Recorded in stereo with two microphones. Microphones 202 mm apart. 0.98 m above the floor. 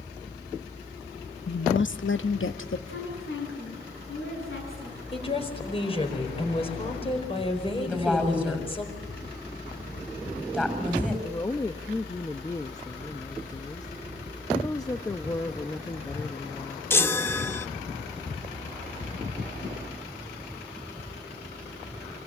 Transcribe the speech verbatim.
You must let him get to the... He dressed leisurely and was haunted by a vague feeling that some... That was it. There were only a few human beings there in those days. Those that there were were nothing better than that.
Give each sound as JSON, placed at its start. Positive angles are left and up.
{"t": 1.5, "sound": "a woman speaking", "side_deg": 65, "distance_m": 0.7}
{"t": 2.9, "sound": "a woman speaking", "side_deg": 85, "distance_m": 8.5}
{"t": 5.1, "sound": "a woman speaking", "side_deg": 30, "distance_m": 4.5}
{"t": 7.8, "sound": "a woman speaking", "side_deg": 5, "distance_m": 6.0}
{"t": 11.2, "sound": "a woman speaking", "side_deg": 15, "distance_m": 0.8}
{"t": 16.9, "sound": "a chime", "side_deg": 10, "distance_m": 0.7}